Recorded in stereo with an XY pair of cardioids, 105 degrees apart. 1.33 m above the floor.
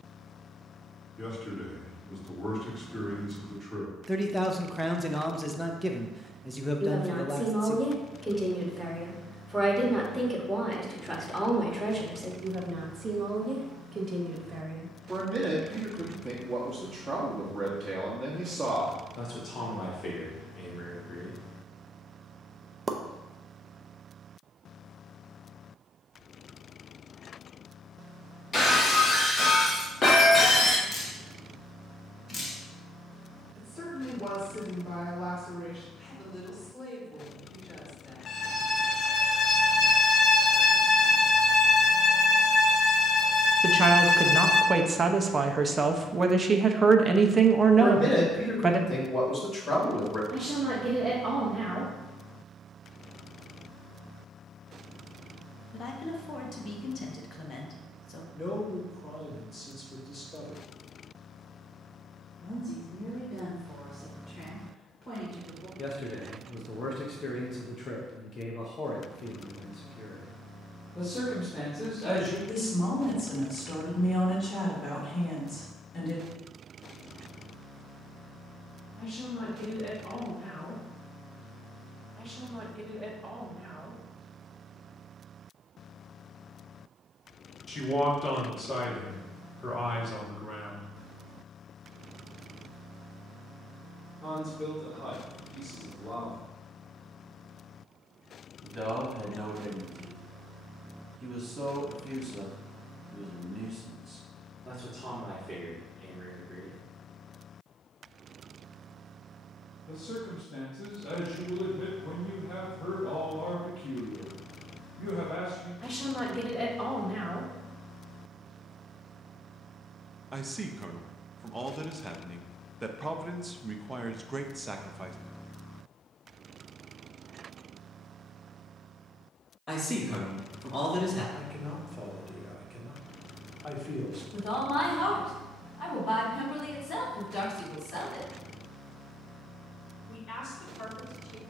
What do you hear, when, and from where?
1.2 s a man speaking: 25° left, 2 m
4.1 s a man speaking: 5° left, 0.6 m
6.8 s a woman speaking: straight ahead, 1.5 m
12.4 s a woman speaking: 40° right, 1.2 m
15.1 s a man speaking: 20° right, 1.0 m
19.2 s a man speaking: 50° left, 0.9 m
22.9 s a pop: 20° right, 0.5 m
28.5 s breaking glass: 40° left, 1.5 m
30.9 s dripping: 25° left, 1.5 m
33.5 s a woman speaking: 30° left, 2 m
36.0 s a woman speaking: 10° left, 2 m
38.3 s a violin: 50° left, 0.7 m
43.6 s a woman speaking: 30° right, 0.6 m
47.8 s a man speaking: 35° left, 2 m
50.3 s a woman speaking: 20° right, 1.1 m
55.7 s a woman speaking: 50° left, 1.1 m
58.3 s a man speaking: 30° left, 2 m
62.4 s a woman speaking: 25° left, 1.7 m
65.8 s a man speaking: 45° left, 0.8 m
71.0 s a man speaking: 25° left, 2 m
72.5 s a woman speaking: 35° left, 2 m
79.0 s a woman speaking: 45° left, 1.8 m
82.2 s a woman speaking: 5° right, 1.8 m
87.7 s a man speaking: 35° left, 1.3 m
94.2 s a man speaking: 5° left, 2 m
98.6 s a man speaking: 20° right, 1.7 m
104.7 s a man speaking: 5° right, 1.4 m
109.9 s a man speaking: 45° left, 1.3 m
115.8 s a woman speaking: 20° left, 2.0 m
120.3 s a man speaking: 15° right, 0.6 m
129.7 s a man speaking: 25° left, 2 m
131.3 s a man speaking: 20° left, 1.4 m
134.3 s a woman speaking: 65° left, 2.0 m
140.1 s a woman speaking: 70° left, 1.8 m